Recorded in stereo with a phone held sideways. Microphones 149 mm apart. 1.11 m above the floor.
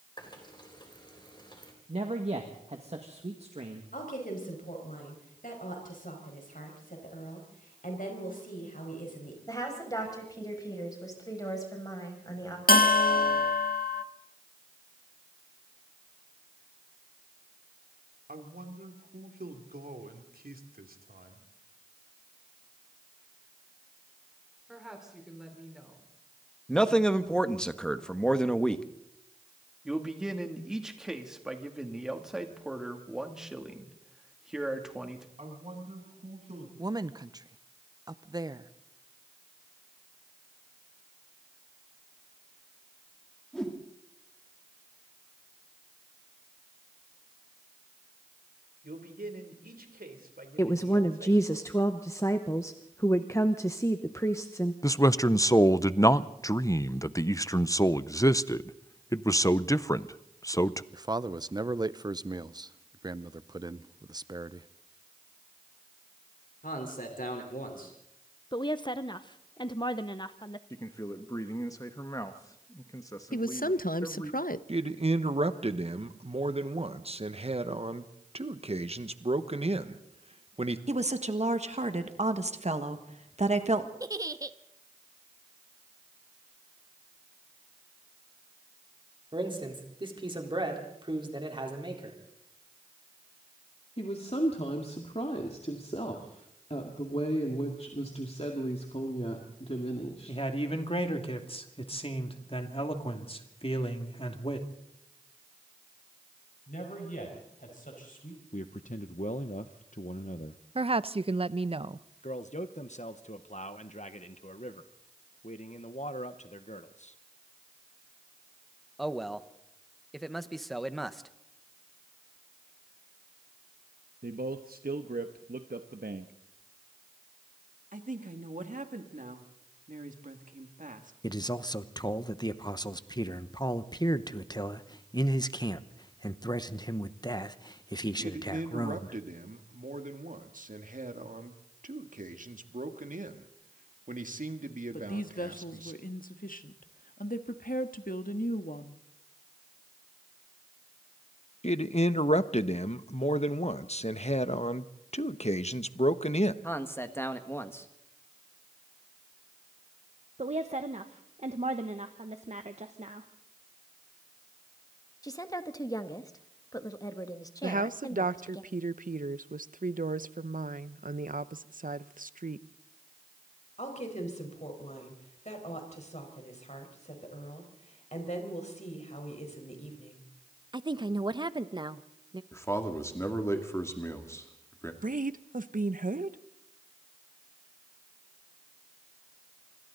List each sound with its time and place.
0.2 s a running tap: 30° left (ahead or behind), 4 m
1.9 s a man speaking: 45° right (ahead or behind), 1.8 m
3.9 s a woman speaking: 65° left (ahead or behind), 5 m
9.5 s a woman speaking: 25° left (ahead or behind), 6.5 m
12.7 s a bell: 80° left, 1.2 m
18.3 s a man speaking: 85° right, 2.5 m
24.7 s a woman speaking: 5° right (ahead or behind), 4.5 m
26.7 s a man speaking: 5° left (ahead or behind), 1.2 m
29.9 s a man speaking: 5° right (ahead or behind), 2.5 m
35.4 s a man speaking: 50° right (ahead or behind), 8 m
36.8 s a woman speaking: 25° right (ahead or behind), 0.8 m
43.5 s a whoosh: 5° left (ahead or behind), 3 m
48.8 s a man speaking: 85° right, 3.5 m
50.6 s a woman speaking: 20° left (ahead or behind), 1.0 m
54.8 s a man speaking: 20° left (ahead or behind), 0.7 m
60.9 s a man speaking: 25° right (ahead or behind), 0.7 m
66.6 s a man speaking: 70° left (ahead or behind), 4 m
68.5 s a woman speaking: 30° left (ahead or behind), 0.7 m
70.7 s a man speaking: 25° left (ahead or behind), 1.0 m
73.3 s a woman speaking: 70° left (ahead or behind), 0.9 m
74.7 s a man speaking: 45° right (ahead or behind), 1.2 m
80.9 s a woman speaking: 50° right (ahead or behind), 1.6 m
84.0 s a giggle: 25° right (ahead or behind), 0.8 m
89.3 s a man speaking: 35° right (ahead or behind), 4 m
94.0 s a woman speaking: 45° left (ahead or behind), 2.0 m
100.3 s a man speaking: 40° left (ahead or behind), 2.5 m
106.7 s a man speaking: 65° left (ahead or behind), 5.5 m
108.5 s a man speaking: 60° left (ahead or behind), 0.9 m
110.8 s a woman speaking: 40° right (ahead or behind), 0.6 m
112.2 s a man speaking: 55° left (ahead or behind), 1.1 m
119.0 s a man speaking: centre (ahead or behind), 1.0 m
124.2 s a man speaking: 85° right, 1.0 m
127.9 s a woman speaking: 60° right (ahead or behind), 2 m
131.2 s a man speaking: 30° left (ahead or behind), 1.0 m
138.2 s a man speaking: 65° right (ahead or behind), 1.7 m
144.9 s a woman speaking: 70° left (ahead or behind), 1.4 m
151.6 s a man speaking: 50° left (ahead or behind), 0.8 m
156.6 s a man speaking: 15° left (ahead or behind), 1.6 m
160.4 s a woman speaking: 50° right (ahead or behind), 1.1 m
165.2 s a woman speaking: 25° left (ahead or behind), 1.3 m
167.6 s a woman speaking: 65° right (ahead or behind), 0.7 m
173.8 s a woman speaking: 50° left (ahead or behind), 4.5 m
180.7 s a woman speaking: 30° right (ahead or behind), 0.8 m
182.5 s a man speaking: 20° left (ahead or behind), 2.5 m
185.0 s a woman speaking: 65° right (ahead or behind), 0.9 m